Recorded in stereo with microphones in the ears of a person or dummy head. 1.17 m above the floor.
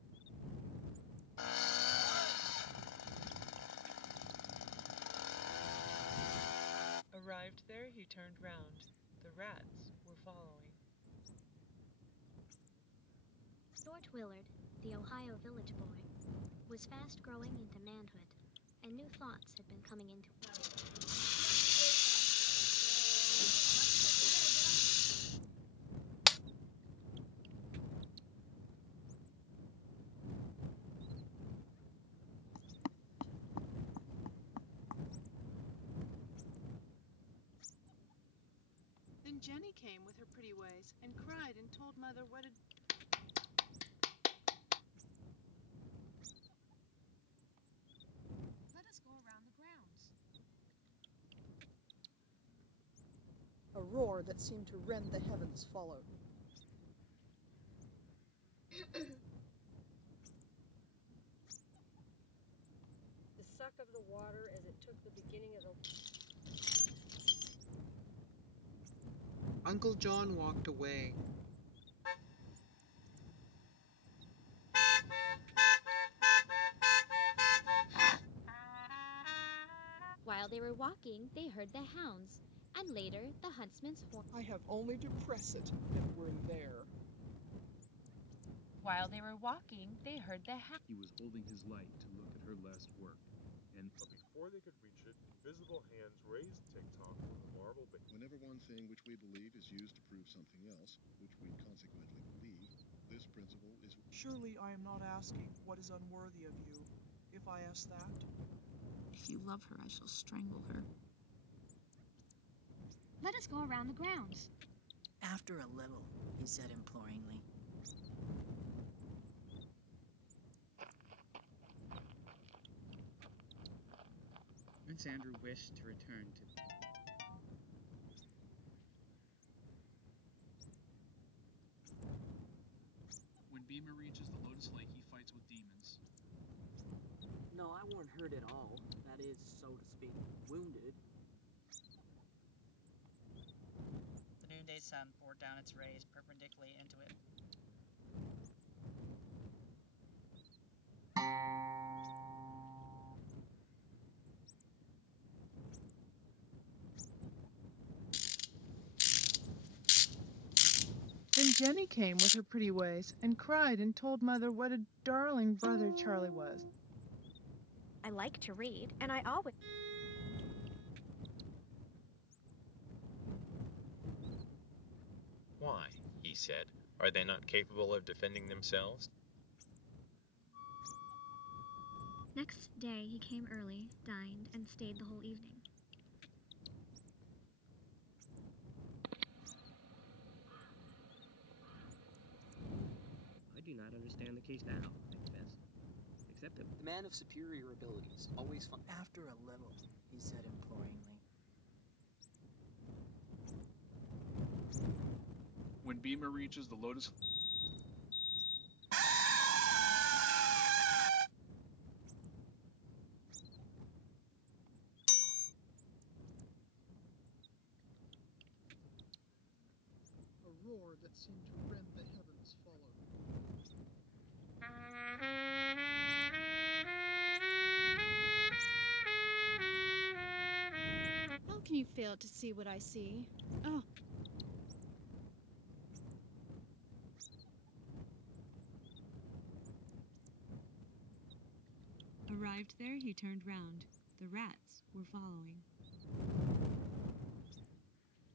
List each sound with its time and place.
1.4 s a drill: 85° left
7.1 s a woman speaking: 5° left (ahead or behind)
13.8 s a woman speaking: centre (ahead or behind)
20.4 s a hiss: 70° left (ahead or behind)
26.3 s breaking glass: 5° left (ahead or behind)
32.5 s knocking: 85° left
39.2 s a woman speaking: 80° left
42.9 s a clap: 40° left (ahead or behind)
48.7 s a woman speaking: 60° right (ahead or behind)
53.8 s a woman speaking: 20° right (ahead or behind)
58.7 s throat clearing: 5° right (ahead or behind)
63.4 s a woman speaking: 40° left (ahead or behind)
65.8 s keys jangling: 25° left (ahead or behind)
69.7 s a woman speaking: 65° right (ahead or behind)
72.0 s a car horn: 70° left (ahead or behind)
78.5 s a trumpet: 70° left (ahead or behind)
80.3 s a woman speaking: 25° left (ahead or behind)
84.3 s a woman speaking: 30° right (ahead or behind)
88.8 s a woman speaking: 15° left (ahead or behind)
90.9 s a man speaking: 45° left (ahead or behind)
94.0 s a man speaking: 75° left (ahead or behind)
98.1 s a man speaking: 40° left (ahead or behind)
104.1 s a woman speaking: 60° right (ahead or behind)
109.1 s a woman speaking: 80° left
113.2 s a woman speaking: 35° right (ahead or behind)
115.2 s a man speaking: 75° right (ahead or behind)
120.8 s running footsteps: 45° right (ahead or behind); by 125.5 s 30° right (ahead or behind)
124.9 s a man speaking: 50° right (ahead or behind)
126.6 s a ringtone: 75° left (ahead or behind)
133.5 s a man speaking: 60° left (ahead or behind)
137.5 s a man speaking: 70° right (ahead or behind)
144.4 s a man speaking: 75° left (ahead or behind)
151.2 s a guitar: 20° right (ahead or behind)
158.1 s a rattle: 45° left (ahead or behind)
161.4 s a woman speaking: 20° right (ahead or behind)
165.6 s a guitar: 80° right
168.0 s a woman speaking: 10° left (ahead or behind)
169.6 s a violin: 70° right (ahead or behind)
175.6 s a man speaking: 65° left (ahead or behind)
180.5 s a flute: 55° left (ahead or behind)
182.3 s a woman speaking: 5° left (ahead or behind)
189.0 s breathing: 90° right
193.5 s a man speaking: 60° right (ahead or behind)
196.8 s a man speaking: 20° right (ahead or behind)
198.9 s a man speaking: 20° right (ahead or behind)
205.8 s a man speaking: centre (ahead or behind)
207.2 s a fire alarm: 10° left (ahead or behind)
208.9 s a scream: 75° right (ahead or behind)
215.1 s a chime: 65° left (ahead or behind)
220.4 s a woman speaking: 30° left (ahead or behind)
224.6 s a trumpet: 5° right (ahead or behind)
231.5 s a woman speaking: 30° right (ahead or behind)
242.3 s a woman speaking: 45° right (ahead or behind)